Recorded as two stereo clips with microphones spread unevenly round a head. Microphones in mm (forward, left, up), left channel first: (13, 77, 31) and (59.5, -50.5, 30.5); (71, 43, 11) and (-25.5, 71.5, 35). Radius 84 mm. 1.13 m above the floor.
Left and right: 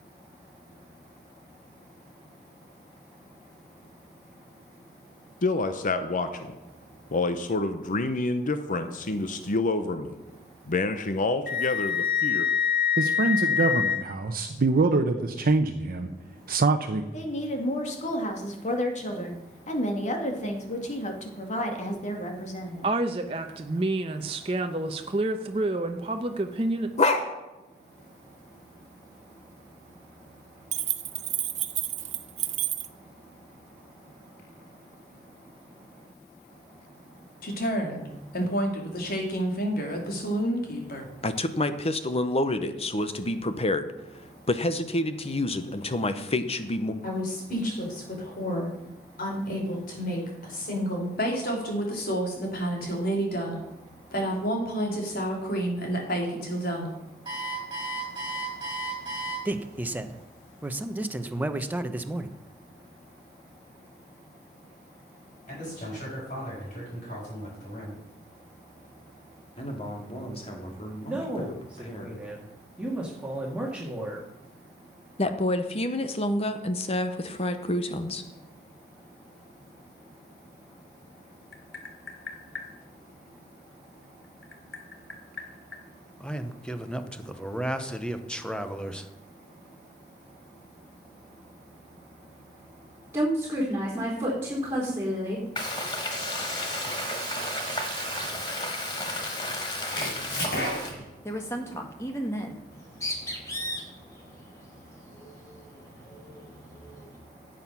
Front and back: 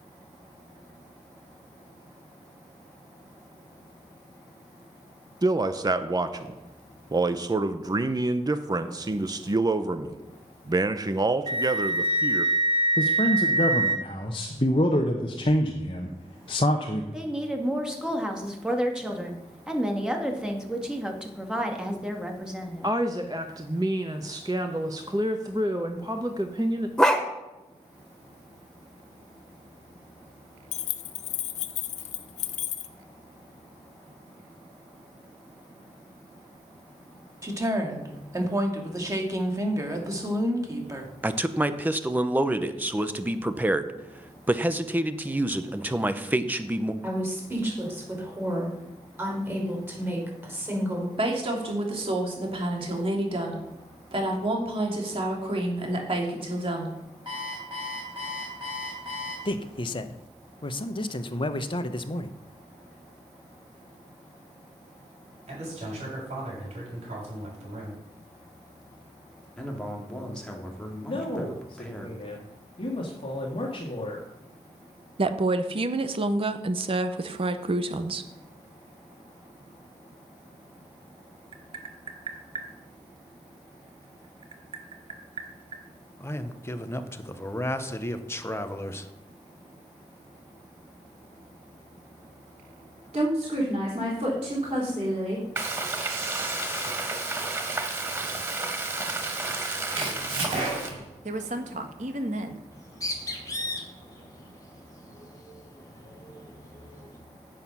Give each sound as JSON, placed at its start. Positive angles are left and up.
{"t": 5.4, "sound": "a man speaking", "azimuth_deg": 105, "distance_m": 0.7}
{"t": 11.5, "sound": "a flute", "azimuth_deg": 145, "distance_m": 2.0}
{"t": 13.0, "sound": "a man speaking", "azimuth_deg": -60, "distance_m": 0.8}
{"t": 17.1, "sound": "a woman speaking", "azimuth_deg": 80, "distance_m": 2.0}
{"t": 22.8, "sound": "a woman speaking", "azimuth_deg": -130, "distance_m": 0.7}
{"t": 27.0, "sound": "a dog barking", "azimuth_deg": 75, "distance_m": 1.5}
{"t": 30.7, "sound": "keys jangling", "azimuth_deg": -35, "distance_m": 0.6}
{"t": 37.4, "sound": "a woman speaking", "azimuth_deg": 105, "distance_m": 2.5}
{"t": 41.2, "sound": "a man speaking", "azimuth_deg": 85, "distance_m": 0.9}
{"t": 47.0, "sound": "a woman speaking", "azimuth_deg": 95, "distance_m": 4.5}
{"t": 51.2, "sound": "a woman speaking", "azimuth_deg": 130, "distance_m": 3.0}
{"t": 57.2, "sound": "an alarm clock", "azimuth_deg": -135, "distance_m": 4.0}
{"t": 59.5, "sound": "a man speaking", "azimuth_deg": 10, "distance_m": 1.0}
{"t": 65.5, "sound": "a man speaking", "azimuth_deg": 155, "distance_m": 7.5}
{"t": 69.6, "sound": "a man speaking", "azimuth_deg": 65, "distance_m": 3.0}
{"t": 71.1, "sound": "a man speaking", "azimuth_deg": 10, "distance_m": 2.0}
{"t": 75.2, "sound": "a woman speaking", "azimuth_deg": 140, "distance_m": 1.0}
{"t": 81.5, "sound": "tapping", "azimuth_deg": 140, "distance_m": 1.4}
{"t": 86.2, "sound": "a man speaking", "azimuth_deg": 30, "distance_m": 1.0}
{"t": 93.1, "sound": "a woman speaking", "azimuth_deg": -145, "distance_m": 4.0}
{"t": 95.6, "sound": "frying", "azimuth_deg": 150, "distance_m": 1.1}
{"t": 99.9, "sound": "chopping", "azimuth_deg": 135, "distance_m": 5.5}
{"t": 101.2, "sound": "a woman speaking", "azimuth_deg": -175, "distance_m": 1.3}
{"t": 102.7, "sound": "a bird", "azimuth_deg": 40, "distance_m": 3.0}